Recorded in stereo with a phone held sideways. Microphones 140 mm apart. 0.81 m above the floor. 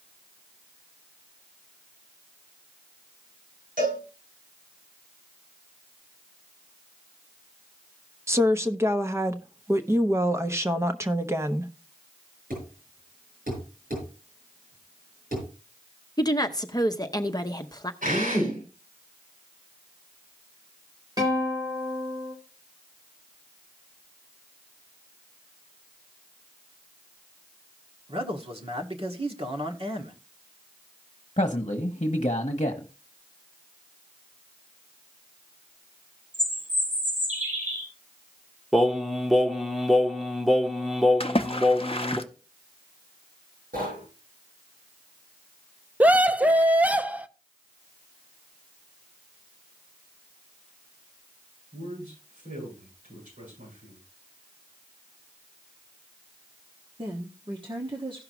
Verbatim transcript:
Sir, said Galahad, wit you well I shall not turn again. You do not suppose that anybody had planned? Ruggles was mad because he's gone on M. Presently he began again. Boom, boom, boom, boom, boom, boom. Words fail me to express my feelings. Then return to this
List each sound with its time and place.
3.8 s a cowbell: 80° right, 6 m
8.3 s a woman speaking: 20° right (ahead or behind), 0.7 m
12.5 s a thud: 80° right, 6 m
16.2 s a woman speaking: 25° left (ahead or behind), 0.8 m
18.0 s a drill: 70° right (ahead or behind), 8.5 m
21.2 s a guitar: 30° right (ahead or behind), 4 m
28.1 s a man speaking: 40° right (ahead or behind), 1.5 m
31.4 s a man speaking: 40° left (ahead or behind), 1.2 m
36.3 s a bird: 60° right (ahead or behind), 7 m
38.7 s singing: centre (ahead or behind), 0.9 m
41.2 s a splash: 40° left (ahead or behind), 0.7 m
43.7 s knocking: 90° right, 8 m
46.0 s a scream: 10° right (ahead or behind), 0.6 m
51.7 s a man speaking: 70° right (ahead or behind), 9.5 m
57.0 s a woman speaking: 35° right (ahead or behind), 1.2 m